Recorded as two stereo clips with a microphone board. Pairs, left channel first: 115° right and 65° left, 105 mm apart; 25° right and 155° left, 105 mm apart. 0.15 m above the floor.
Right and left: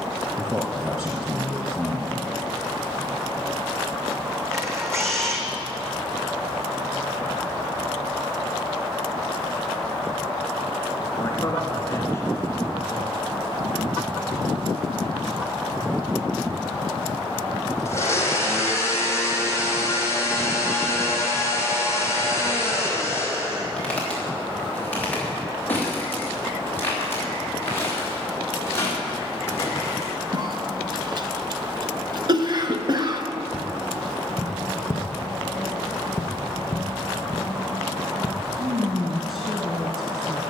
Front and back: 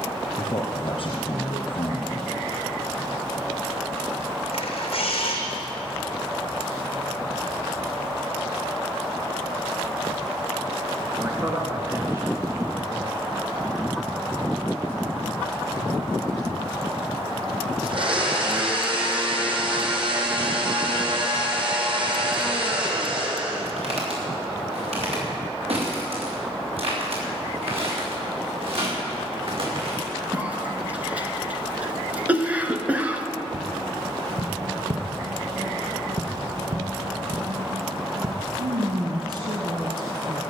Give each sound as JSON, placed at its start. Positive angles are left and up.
{"t": 0.4, "sound": "a man speaking", "azimuth_deg": -15, "distance_m": 3.0}
{"t": 4.5, "sound": "a camera shutter", "azimuth_deg": 5, "distance_m": 3.0}
{"t": 11.2, "sound": "a man speaking", "azimuth_deg": -155, "distance_m": 1.9}
{"t": 17.9, "sound": "a blender", "azimuth_deg": -175, "distance_m": 4.0}
{"t": 23.8, "sound": "footsteps", "azimuth_deg": 170, "distance_m": 7.0}
{"t": 30.3, "sound": "a cough", "azimuth_deg": 85, "distance_m": 1.7}
{"t": 33.5, "sound": "tapping", "azimuth_deg": -175, "distance_m": 2.0}
{"t": 38.6, "sound": "a woman speaking", "azimuth_deg": 155, "distance_m": 2.0}